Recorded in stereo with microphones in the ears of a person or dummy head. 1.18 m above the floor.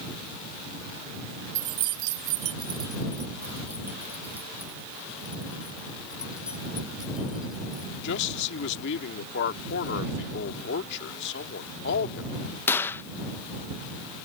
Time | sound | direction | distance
1.6 | keys jangling | 40° right (ahead or behind) | ?
8.0 | a man speaking | 65° left (ahead or behind) | ?
12.7 | a gunshot | 15° left (ahead or behind) | ?